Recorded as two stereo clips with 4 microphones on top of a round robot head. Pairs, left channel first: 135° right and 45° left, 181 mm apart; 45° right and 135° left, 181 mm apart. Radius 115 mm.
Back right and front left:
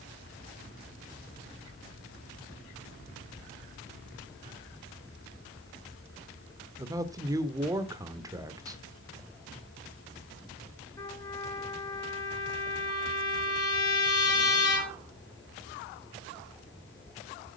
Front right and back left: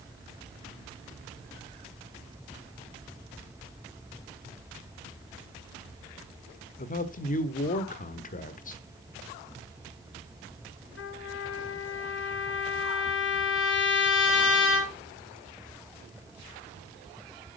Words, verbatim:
About the new war contract.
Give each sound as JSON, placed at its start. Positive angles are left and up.
{"t": 6.8, "sound": "a man speaking", "azimuth_deg": -20, "distance_m": 1.3}
{"t": 11.0, "sound": "a trumpet", "azimuth_deg": -60, "distance_m": 6.0}